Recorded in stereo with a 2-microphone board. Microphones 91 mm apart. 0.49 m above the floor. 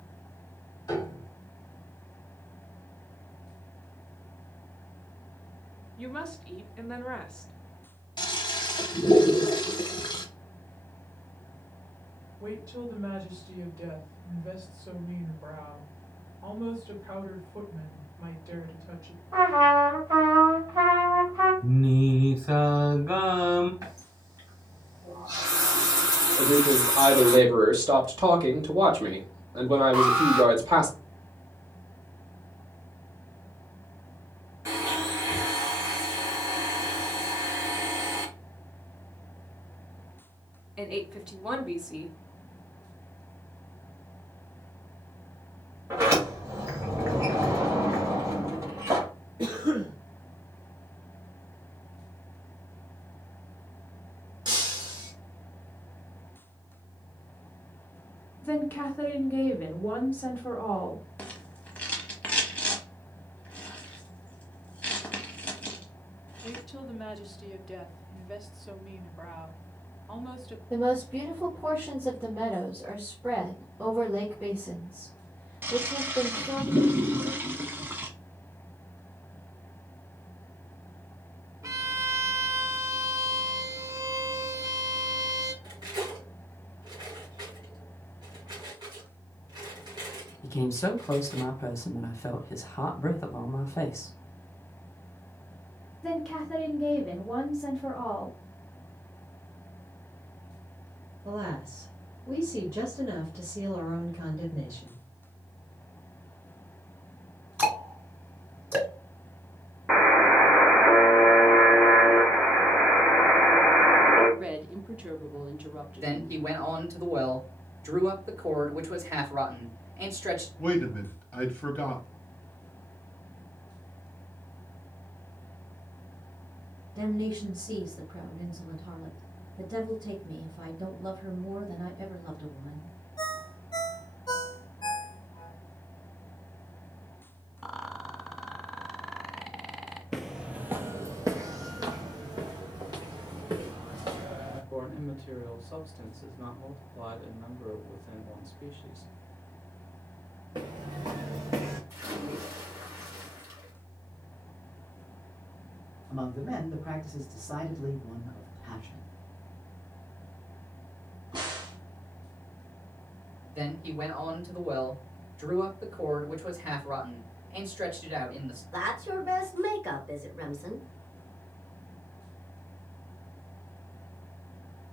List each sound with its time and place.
0.9 s a piano: 35° left (ahead or behind), 1.5 m
6.0 s a woman speaking: 10° left (ahead or behind), 0.8 m
8.2 s a toilet flushing: 55° left (ahead or behind), 0.9 m
12.4 s a woman speaking: 40° right (ahead or behind), 1.9 m
19.3 s a trumpet: 45° right (ahead or behind), 1.7 m
21.6 s singing: 25° right (ahead or behind), 1.0 m
23.8 s a running tap: 40° right (ahead or behind), 2.5 m
26.4 s a man speaking: 50° right (ahead or behind), 2 m
29.9 s an alarm: 15° right (ahead or behind), 1.8 m
34.6 s a blender: 35° right (ahead or behind), 2.5 m
40.8 s a woman speaking: 5° right (ahead or behind), 1.3 m
45.9 s a sliding door: 30° right (ahead or behind), 1.9 m
49.4 s a cough: 60° right (ahead or behind), 3 m
54.5 s breaking glass: 55° right (ahead or behind), 1.8 m
58.4 s a woman speaking: 20° left (ahead or behind), 1.3 m
61.2 s a rattle: 15° left (ahead or behind), 1.0 m
66.4 s a woman speaking: centre (ahead or behind), 0.8 m
70.7 s a woman speaking: 20° right (ahead or behind), 1.6 m
75.6 s a toilet flushing: 25° right (ahead or behind), 0.7 m
81.6 s a violin: 35° right (ahead or behind), 0.6 m
85.6 s cutlery clinking: 50° right (ahead or behind), 3 m
90.4 s a man speaking: 30° left (ahead or behind), 1.0 m
96.0 s a woman speaking: centre (ahead or behind), 1.2 m
101.2 s a woman speaking: 35° right (ahead or behind), 1.6 m
107.6 s ticking: 25° right (ahead or behind), 1.4 m
109.9 s a buzzer: 5° right (ahead or behind), 1.4 m
114.4 s a woman speaking: 15° right (ahead or behind), 0.7 m
116.0 s a man speaking: 35° right (ahead or behind), 1.3 m
120.6 s a man speaking: 15° left (ahead or behind), 0.9 m
127.0 s a woman speaking: 50° right (ahead or behind), 3 m
133.2 s a ringtone: 50° left (ahead or behind), 0.6 m
137.6 s a rattle: centre (ahead or behind), 0.6 m
140.1 s footsteps: 5° left (ahead or behind), 0.5 m; by 144.6 s 55° right (ahead or behind), 2.5 m
144.7 s a man speaking: 30° right (ahead or behind), 2 m
150.6 s footsteps: 55° right (ahead or behind), 1.8 m; by 151.8 s 30° right (ahead or behind), 1.7 m
151.9 s a splash: 30° right (ahead or behind), 2.5 m
156.1 s a man speaking: 10° right (ahead or behind), 1.5 m
161.3 s a crack: 55° right (ahead or behind), 2 m
163.6 s a man speaking: 25° right (ahead or behind), 2.5 m
168.7 s a woman speaking: 30° right (ahead or behind), 1.8 m